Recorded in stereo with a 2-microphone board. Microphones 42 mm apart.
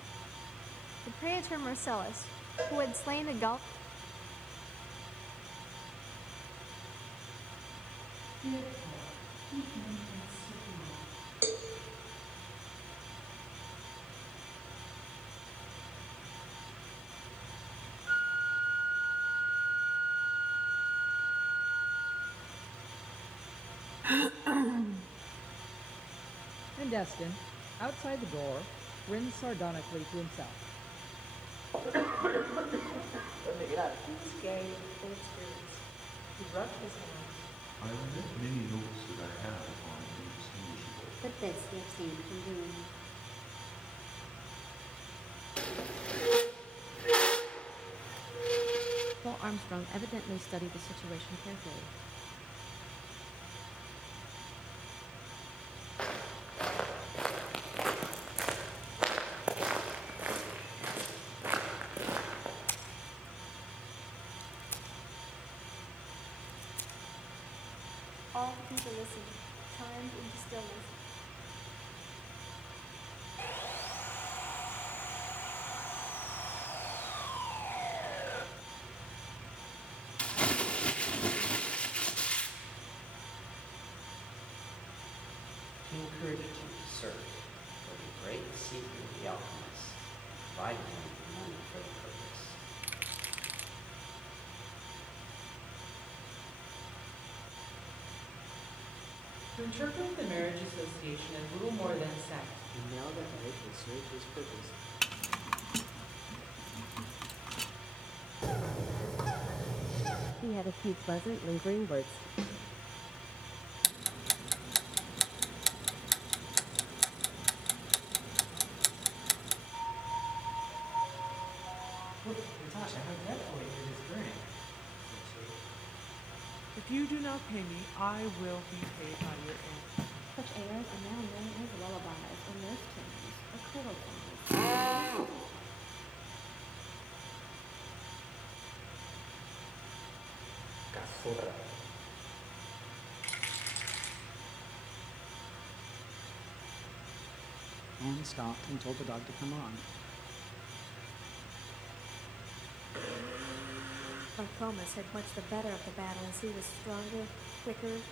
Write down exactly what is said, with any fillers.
The praetor Marcellus, who had slain the Gauls, and Destin, outside the door, grinned sardonically to himself. Gay experience. He rubbed his hand. I omit many notes that I have on indistinguishable. But this they abstained from doing. Paul Armstrong evidently studied the situation carefully. All the people listened, charmed into stillness. He encouraged him to search for the great secret of the alchemist, provided him with money for the purpose. To interpret the marriage association as little more than sex. And now the head will serve his purpose. He had a few pleasant, lingering words. Look, Natasha, how deftly it is drink. If you do not pay me, I will be paid by your end. Such airs are now known as lullabies, and those tunes are cradle songs. Cazorra. Anne stopped and told the dog to come on. Archomus had much the better of the battle as he was stronger, quicker,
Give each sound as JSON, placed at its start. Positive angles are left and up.
{"t": 1.1, "sound": "a woman speaking", "side_deg": 70, "distance_m": 0.7}
{"t": 2.6, "sound": "a cowbell", "side_deg": -50, "distance_m": 4.5}
{"t": 8.4, "sound": "a woman speaking", "side_deg": -55, "distance_m": 9.5}
{"t": 11.4, "sound": "a cowbell", "side_deg": -60, "distance_m": 1.7}
{"t": 18.1, "sound": "a flute", "side_deg": -25, "distance_m": 0.6}
{"t": 24.0, "sound": "throat clearing", "side_deg": -55, "distance_m": 1.1}
{"t": 26.8, "sound": "a woman speaking", "side_deg": 25, "distance_m": 0.6}
{"t": 31.7, "sound": "a cough", "side_deg": -50, "distance_m": 1.1}
{"t": 34.1, "sound": "a woman speaking", "side_deg": 55, "distance_m": 5.0}
{"t": 37.8, "sound": "a man speaking", "side_deg": 25, "distance_m": 6.0}
{"t": 41.2, "sound": "a woman speaking", "side_deg": -20, "distance_m": 3.0}
{"t": 45.6, "sound": "a squeak", "side_deg": 30, "distance_m": 0.7}
{"t": 49.2, "sound": "a woman speaking", "side_deg": -5, "distance_m": 0.8}
{"t": 56.0, "sound": "footsteps", "side_deg": 20, "distance_m": 6.5}
{"t": 62.7, "sound": "scissors", "side_deg": 70, "distance_m": 2.0}
{"t": 68.3, "sound": "a woman speaking", "side_deg": -70, "distance_m": 2.5}
{"t": 73.4, "sound": "sawing", "side_deg": 65, "distance_m": 1.6}
{"t": 80.2, "sound": "crumpling", "side_deg": 30, "distance_m": 2.5}
{"t": 85.8, "sound": "a man speaking", "side_deg": 30, "distance_m": 6.5}
{"t": 92.8, "sound": "a rattle", "side_deg": -50, "distance_m": 0.6}
{"t": 99.6, "sound": "a woman speaking", "side_deg": -50, "distance_m": 5.5}
{"t": 102.7, "sound": "a man speaking", "side_deg": -20, "distance_m": 3.5}
{"t": 105.0, "sound": "a rattle", "side_deg": 10, "distance_m": 0.5}
{"t": 108.4, "sound": "a bird", "side_deg": 15, "distance_m": 2.0}
{"t": 110.4, "sound": "a woman speaking", "side_deg": 50, "distance_m": 0.5}
{"t": 112.4, "sound": "a snare drum", "side_deg": -25, "distance_m": 3.0}
{"t": 113.8, "sound": "ticking", "side_deg": 5, "distance_m": 0.7}
{"t": 119.7, "sound": "a piano", "side_deg": 40, "distance_m": 3.0}
{"t": 122.2, "sound": "a man speaking", "side_deg": 15, "distance_m": 6.5}
{"t": 126.8, "sound": "a woman speaking", "side_deg": 60, "distance_m": 1.1}
{"t": 128.8, "sound": "running footsteps", "side_deg": -35, "distance_m": 4.0}
{"t": 130.4, "sound": "a woman speaking", "side_deg": 30, "distance_m": 2.5}
{"t": 134.5, "sound": "a drill", "side_deg": -50, "distance_m": 1.7}
{"t": 140.9, "sound": "a man speaking", "side_deg": -60, "distance_m": 3.5}
{"t": 143.2, "sound": "a rattle", "side_deg": 85, "distance_m": 4.5}
{"t": 148.0, "sound": "a man speaking", "side_deg": 5, "distance_m": 0.8}
{"t": 152.9, "sound": "a blender", "side_deg": -65, "distance_m": 2.5}
{"t": 154.4, "sound": "a woman speaking", "side_deg": -55, "distance_m": 1.5}